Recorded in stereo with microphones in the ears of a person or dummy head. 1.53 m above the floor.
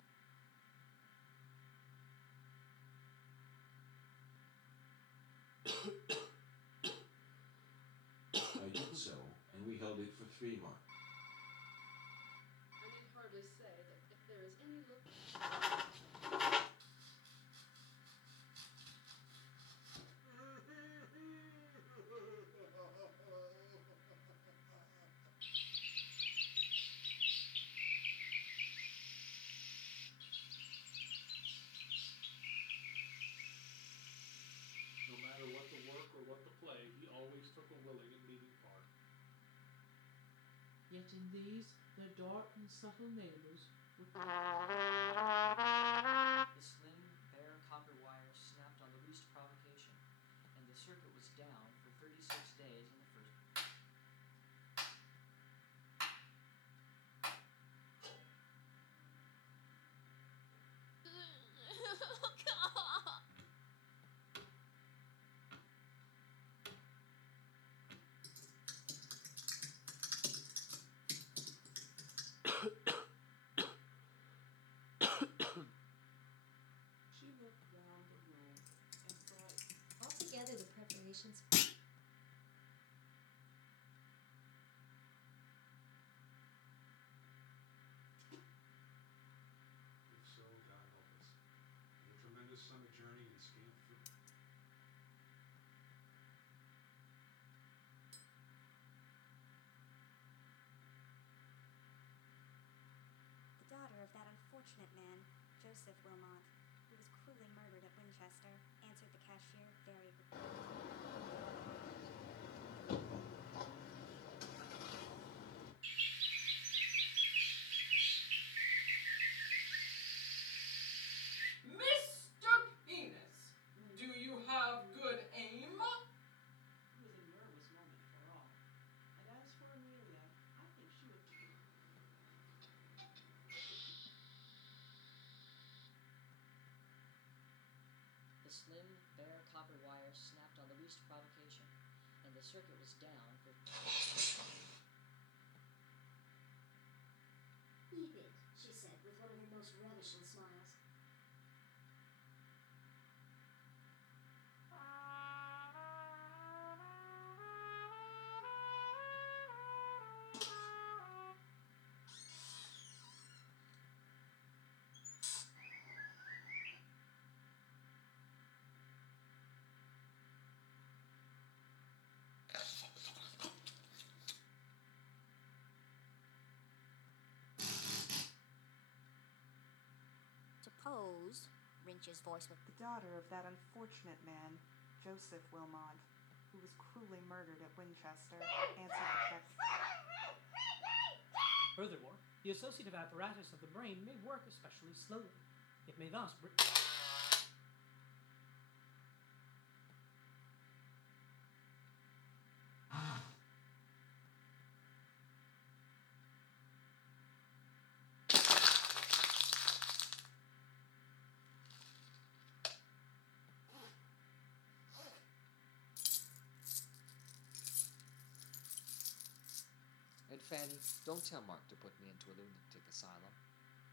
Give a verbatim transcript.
I did so, and we held it for three months. I need hardly say that if there is any look... No matter what the work or what the play, he always took a willing and leading part. Yet in these, their dark and subtle neighbors would... The slim, bare copper wire snapped on the least provocation, and the circuit was down for thirty-six days in the first... She looked round the room and thought, altogether the preparations... If so, God help us. The tremendous summer journey and scant food. The daughter of that unfortunate man, Joseph Wilmot, who was cruelly murdered at Winchester, answered the cashier very Mister Penis, do you have good aim? It was a nervous moment for all. And as for Amelia, I think she would... The slim, bare copper wire snapped on the least provocation, and the circuit was down for... Leave it, she said, with one of her most ravishing smiles. Suppose, Wrench's voice was the daughter of that unfortunate man, Joseph Wilmot, who was cruelly murdered at Winchester, answered the check. Furthermore, the associative apparatus of the brain may work especially slowly. It may thus bring... And Fanny, don't tell Mark to put me into a lunatic asylum.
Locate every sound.
5.7 s a cough: 30° right (ahead or behind), 1.5 m
8.6 s a man speaking: 25° right (ahead or behind), 3 m
10.9 s typing on a keyboard: 15° right (ahead or behind), 2 m
12.8 s a woman speaking: 85° right, 3.5 m
15.1 s writing: centre (ahead or behind), 0.6 m
16.8 s chopping: 65° right (ahead or behind), 3 m
20.2 s laughter: 75° right (ahead or behind), 3 m
25.4 s a bird: 10° left (ahead or behind), 0.7 m
30.2 s a bird: 60° left (ahead or behind), 1.1 m
35.1 s a man speaking: 55° right (ahead or behind), 3.5 m
40.9 s a woman speaking: 75° right (ahead or behind), 1.3 m
44.1 s a trumpet: 15° left (ahead or behind), 0.5 m
46.5 s a man speaking: 60° left (ahead or behind), 2.5 m
52.3 s a clap: 75° right (ahead or behind), 6 m
58.0 s a bell: 60° right (ahead or behind), 6.5 m
61.0 s crying: 20° left (ahead or behind), 0.8 m
63.3 s a cupboard door: 65° right (ahead or behind), 0.7 m
68.2 s typing on a keyboard: 10° right (ahead or behind), 1.4 m
72.4 s a cough: 10° right (ahead or behind), 0.5 m
77.1 s a woman speaking: 85° right, 3 m
78.6 s typing on a keyboard: 35° left (ahead or behind), 1.8 m
80.0 s a woman speaking: 55° right (ahead or behind), 1.6 m
81.5 s a clunk: 80° left, 0.7 m
88.2 s a splash: 45° right (ahead or behind), 7 m
90.1 s a man speaking: 65° right (ahead or behind), 5.5 m
94.0 s scissors: 45° left (ahead or behind), 1.2 m
98.1 s tapping: 35° right (ahead or behind), 1.2 m
103.6 s a woman speaking: 70° left (ahead or behind), 1.8 m
110.3 s a door slam: 55° left (ahead or behind), 2.5 m
115.8 s a bird: 75° right (ahead or behind), 1.6 m
121.6 s a shout: 65° right (ahead or behind), 4.5 m
126.9 s a woman speaking: 60° right (ahead or behind), 3.5 m
131.3 s a microwave: 50° right (ahead or behind), 3.5 m
132.6 s a hiss: 60° right (ahead or behind), 6 m
138.4 s a man speaking: 35° right (ahead or behind), 1.9 m
143.7 s a sneeze: 60° right (ahead or behind), 2.5 m
147.9 s a woman speaking: 55° right (ahead or behind), 3.5 m
154.7 s a trumpet: 35° left (ahead or behind), 1.0 m
160.3 s a microwave: 20° left (ahead or behind), 1.2 m
165.6 s a bird: 45° right (ahead or behind), 4.5 m
172.5 s chewing: 35° left (ahead or behind), 1.2 m
177.6 s a drill: 50° right (ahead or behind), 1.8 m
180.6 s a woman speaking: 60° left (ahead or behind), 0.5 m
182.7 s a woman speaking: 15° right (ahead or behind), 0.9 m
188.4 s a scream: 25° left (ahead or behind), 1.4 m
191.8 s a man speaking: 10° right (ahead or behind), 1.5 m
196.6 s a camera shutter: 25° left (ahead or behind), 0.9 m
202.9 s a phone buzzing: 15° left (ahead or behind), 1.6 m
208.3 s crumpling: 5° left (ahead or behind), 0.8 m
213.7 s a zipper: 15° right (ahead or behind), 1.5 m
216.0 s keys jangling: 45° left (ahead or behind), 0.8 m
220.3 s a man speaking: 25° left (ahead or behind), 1.0 m